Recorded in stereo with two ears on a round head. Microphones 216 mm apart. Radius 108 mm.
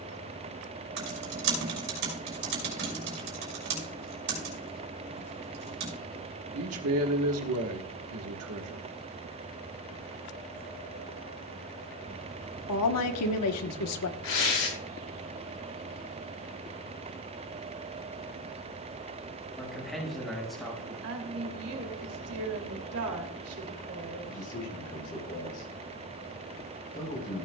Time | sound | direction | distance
1.0 | typing on a keyboard | 50° right (ahead or behind) | 6 m
6.5 | a man speaking | 70° right (ahead or behind) | 1.5 m
12.7 | a woman speaking | 70° left (ahead or behind) | 1.2 m
14.2 | tearing paper | 85° left | 7.5 m
19.6 | a man speaking | centre (ahead or behind) | 6 m
21.0 | a woman speaking | 70° right (ahead or behind) | 3 m
24.3 | a man speaking | 35° left (ahead or behind) | 4.5 m